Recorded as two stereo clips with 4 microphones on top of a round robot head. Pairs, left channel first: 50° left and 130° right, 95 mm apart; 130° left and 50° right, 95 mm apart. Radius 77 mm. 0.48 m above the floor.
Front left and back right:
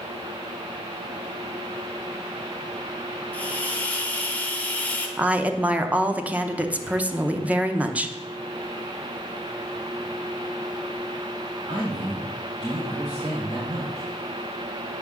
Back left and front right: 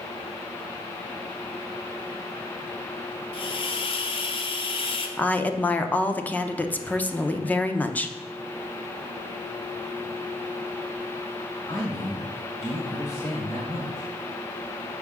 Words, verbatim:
I admire all the candidates personally very much. I mean, do you understand that much?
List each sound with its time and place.
3.3 s a hiss: 120° left, 1.1 m
5.2 s a woman speaking: 175° left, 0.7 m
11.7 s a man speaking: 170° right, 2.0 m